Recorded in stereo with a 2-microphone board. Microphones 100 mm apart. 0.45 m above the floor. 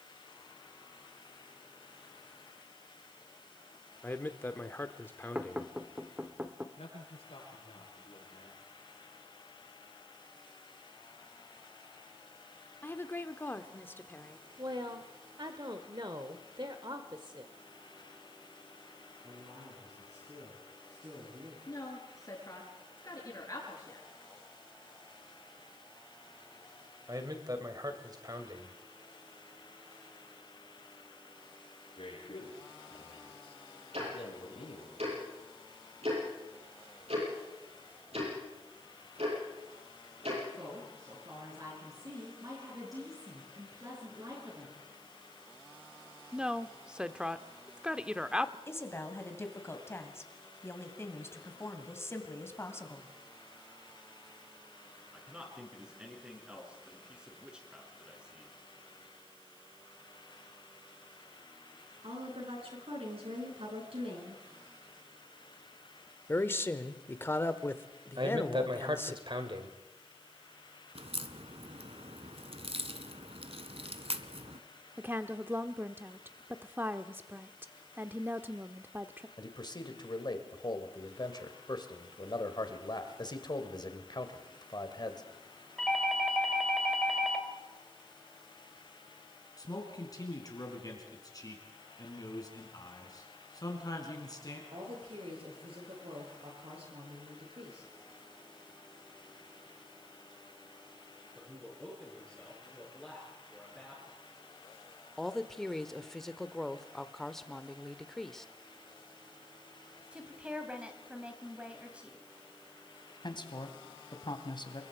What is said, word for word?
I admit that my heart was pounding. Nothing can stop me now, I have a great regard for Mister Perry. Well, I don't know. They're opposite. Still, still weird. No, said Trot. Gotta eat our apples yet. I admit that my heart was pounding. Very good. No, said Trot. We've got to eat our apple. Isabel had a difficult task. The only thing was to perform it as simply as possible. I cannot think it is anything else than a piece of witchcraft that I see. All of Robot's recordings are in the public domain. Very soon, we caught up with the I admit that my heart was pounding. The candle had long burnt out, but the fire was bright, and he knelt a moment by the trap. And he proceeded to relate the whole of the adventure, bursting into another hearty laugh as he told of his encounter with five heads. Smoke continued to rub against its cheek and nose and eyes, sometimes even stain. All the periods of physical growth are correspondingly decreased. But he will open himself to a black or a baptism. All the periods of physical growth are correspondingly decreased. To prepare rennet for making whey or cheese. Henceforth, the promptness of it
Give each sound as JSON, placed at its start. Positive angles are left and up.
{"t": 4.0, "sound": "a man speaking", "side_deg": 20, "distance_m": 1.0}
{"t": 5.3, "sound": "knocking", "side_deg": -15, "distance_m": 1.2}
{"t": 6.8, "sound": "a man speaking", "side_deg": 80, "distance_m": 8.5}
{"t": 12.8, "sound": "a woman speaking", "side_deg": 20, "distance_m": 1.2}
{"t": 14.6, "sound": "a woman speaking", "side_deg": -45, "distance_m": 1.3}
{"t": 19.2, "sound": "a man speaking", "side_deg": -35, "distance_m": 5.0}
{"t": 21.7, "sound": "a woman speaking", "side_deg": 35, "distance_m": 7.5}
{"t": 27.1, "sound": "a man speaking", "side_deg": -40, "distance_m": 2.5}
{"t": 32.0, "sound": "a man speaking", "side_deg": 75, "distance_m": 7.0}
{"t": 33.9, "sound": "ticking", "side_deg": -75, "distance_m": 8.5}
{"t": 40.5, "sound": "a woman speaking", "side_deg": -35, "distance_m": 7.0}
{"t": 46.3, "sound": "a woman speaking", "side_deg": -10, "distance_m": 0.8}
{"t": 48.7, "sound": "a woman speaking", "side_deg": 25, "distance_m": 2.5}
{"t": 55.1, "sound": "a man speaking", "side_deg": -10, "distance_m": 6.5}
{"t": 62.0, "sound": "a woman speaking", "side_deg": -65, "distance_m": 5.5}
{"t": 66.3, "sound": "a man speaking", "side_deg": 25, "distance_m": 1.2}
{"t": 68.2, "sound": "a man speaking", "side_deg": -55, "distance_m": 2.0}
{"t": 71.0, "sound": "a crack", "side_deg": -70, "distance_m": 1.1}
{"t": 75.0, "sound": "a woman speaking", "side_deg": -20, "distance_m": 0.7}
{"t": 79.4, "sound": "a man speaking", "side_deg": 45, "distance_m": 2.5}
{"t": 85.8, "sound": "a doorbell", "side_deg": 0, "distance_m": 3.0}
{"t": 89.6, "sound": "a man speaking", "side_deg": 40, "distance_m": 4.0}
{"t": 94.7, "sound": "a woman speaking", "side_deg": -65, "distance_m": 8.0}
{"t": 101.3, "sound": "a man speaking", "side_deg": -5, "distance_m": 8.0}
{"t": 105.2, "sound": "a woman speaking", "side_deg": 5, "distance_m": 1.1}
{"t": 110.1, "sound": "a woman speaking", "side_deg": -10, "distance_m": 2.5}
{"t": 113.2, "sound": "a man speaking", "side_deg": 50, "distance_m": 2.5}